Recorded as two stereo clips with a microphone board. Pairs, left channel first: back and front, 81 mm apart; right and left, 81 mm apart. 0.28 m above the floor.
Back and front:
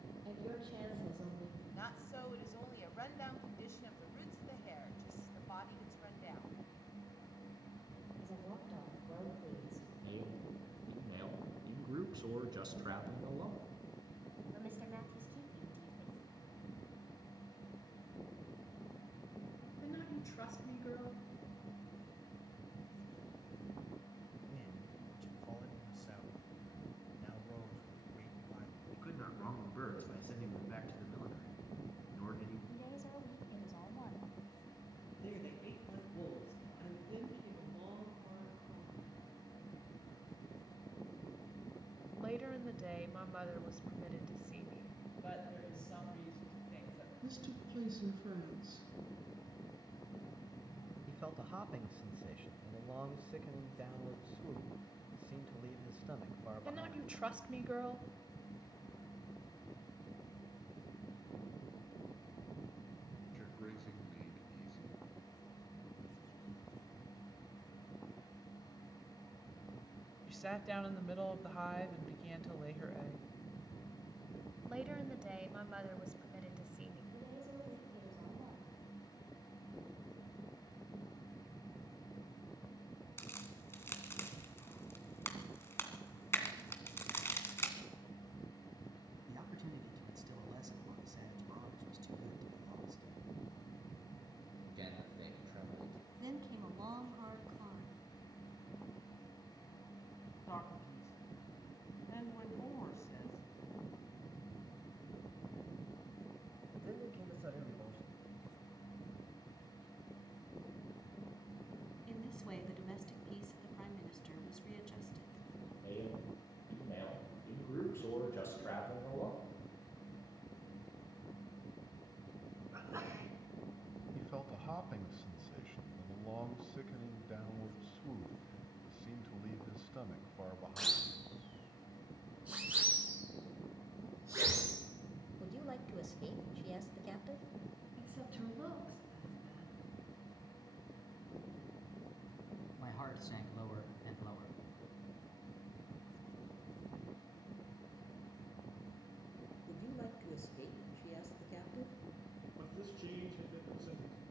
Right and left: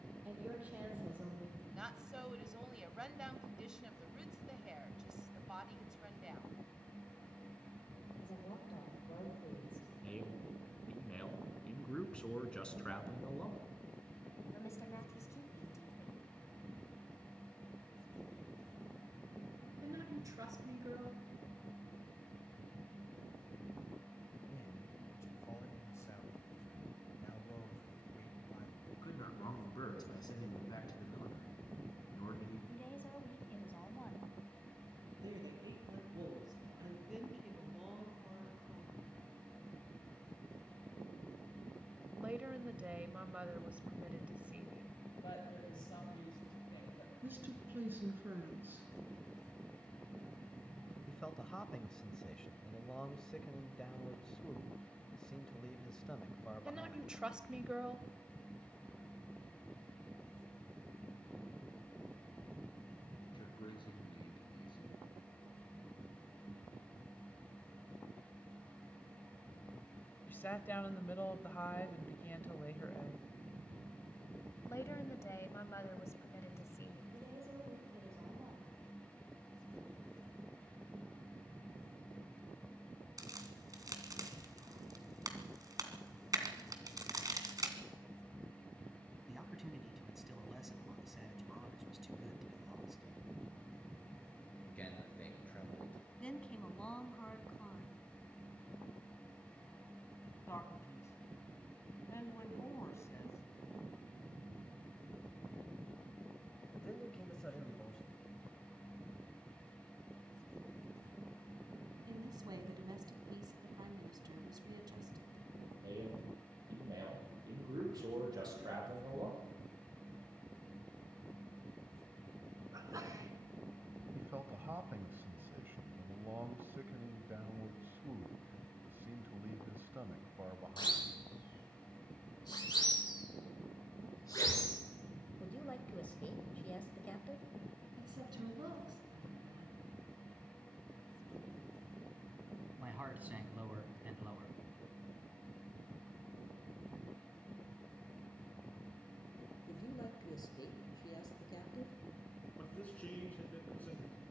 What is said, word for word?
And your chances of it. Not so. It is only a rundown condition of the roots of the hair, just as the body gets run down. It's a walk-up, well-pleased. Male, female, in groups, or just traveling alone. Will Mister Matthews keep you, do you think? Then not you trust me, girl? Wind, which fallen in the south, now rose with great quiet. He could not wrong the birds by sending them back to the millinery. Nor did he... Days or a week, it was all one. There they ate like wolves, and then came a long, hard cry. Later in the day, my mother was permitted to see me. But there is some reason to think that this took place in France. He felt a hopping sensation and a long, sickening downward swoop that seemed to leave his stomach far behind. Cannot you trust me, girl? She sat down in the middle of the hive and began to lay her egg. Later in the day, my mother was permitted to see me. The opportunity to instill a lesson among the savage marauders was too good to be lost. Again the faint trembling. Then came a long, hard climb. Socrates. And when Homer says... Then there came a sudden revulsion. In this way, the domestic peace of the Prime Minister was readjusted. Male, female, in groups, or just traveling alone. He felt a hopping sensation and a long, sickening downward swoop that seemed to leave his stomach far behind. Would you like to escape? She asked the captive. Except her looks. My heart sank lower and lower. Would you like to escape? She asked the captive. But this change had been presented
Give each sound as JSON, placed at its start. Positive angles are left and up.
{"t": 0.2, "sound": "a woman speaking", "azimuth_deg": 20, "distance_m": 7.5}
{"t": 1.7, "sound": "a woman speaking", "azimuth_deg": 165, "distance_m": 1.5}
{"t": 8.2, "sound": "a woman speaking", "azimuth_deg": -85, "distance_m": 8.0}
{"t": 10.0, "sound": "a man speaking", "azimuth_deg": -15, "distance_m": 2.5}
{"t": 14.5, "sound": "a woman speaking", "azimuth_deg": -55, "distance_m": 1.8}
{"t": 19.8, "sound": "a woman speaking", "azimuth_deg": 135, "distance_m": 4.0}
{"t": 24.3, "sound": "a man speaking", "azimuth_deg": -90, "distance_m": 1.3}
{"t": 28.9, "sound": "a man speaking", "azimuth_deg": -110, "distance_m": 3.0}
{"t": 32.7, "sound": "a woman speaking", "azimuth_deg": -155, "distance_m": 1.9}
{"t": 35.2, "sound": "a man speaking", "azimuth_deg": 120, "distance_m": 6.5}
{"t": 37.1, "sound": "a woman speaking", "azimuth_deg": 5, "distance_m": 5.5}
{"t": 42.2, "sound": "a woman speaking", "azimuth_deg": 55, "distance_m": 1.2}
{"t": 45.2, "sound": "a woman speaking", "azimuth_deg": -105, "distance_m": 7.5}
{"t": 47.2, "sound": "a woman speaking", "azimuth_deg": 25, "distance_m": 4.5}
{"t": 51.1, "sound": "a man speaking", "azimuth_deg": -30, "distance_m": 0.9}
{"t": 56.6, "sound": "a woman speaking", "azimuth_deg": 35, "distance_m": 1.2}
{"t": 63.3, "sound": "a man speaking", "azimuth_deg": -90, "distance_m": 4.5}
{"t": 70.3, "sound": "a woman speaking", "azimuth_deg": -90, "distance_m": 1.0}
{"t": 74.7, "sound": "a woman speaking", "azimuth_deg": -70, "distance_m": 1.3}
{"t": 77.1, "sound": "a woman speaking", "azimuth_deg": 40, "distance_m": 8.5}
{"t": 83.2, "sound": "a crack", "azimuth_deg": 125, "distance_m": 2.5}
{"t": 89.3, "sound": "a man speaking", "azimuth_deg": 5, "distance_m": 2.5}
{"t": 94.6, "sound": "a man speaking", "azimuth_deg": -20, "distance_m": 6.0}
{"t": 96.2, "sound": "a woman speaking", "azimuth_deg": -15, "distance_m": 1.9}
{"t": 100.5, "sound": "a man speaking", "azimuth_deg": -135, "distance_m": 2.5}
{"t": 106.7, "sound": "a man speaking", "azimuth_deg": -20, "distance_m": 1.3}
{"t": 112.1, "sound": "a woman speaking", "azimuth_deg": 100, "distance_m": 2.5}
{"t": 115.8, "sound": "a man speaking", "azimuth_deg": 125, "distance_m": 9.0}
{"t": 122.7, "sound": "a sneeze", "azimuth_deg": 50, "distance_m": 2.5}
{"t": 124.2, "sound": "a man speaking", "azimuth_deg": 65, "distance_m": 1.1}
{"t": 130.8, "sound": "a siren", "azimuth_deg": -95, "distance_m": 4.5}
{"t": 135.4, "sound": "a woman speaking", "azimuth_deg": -90, "distance_m": 1.4}
{"t": 138.0, "sound": "a woman speaking", "azimuth_deg": 70, "distance_m": 4.0}
{"t": 142.8, "sound": "a man speaking", "azimuth_deg": 155, "distance_m": 2.0}
{"t": 149.7, "sound": "a woman speaking", "azimuth_deg": -125, "distance_m": 4.5}
{"t": 152.6, "sound": "a man speaking", "azimuth_deg": -20, "distance_m": 3.0}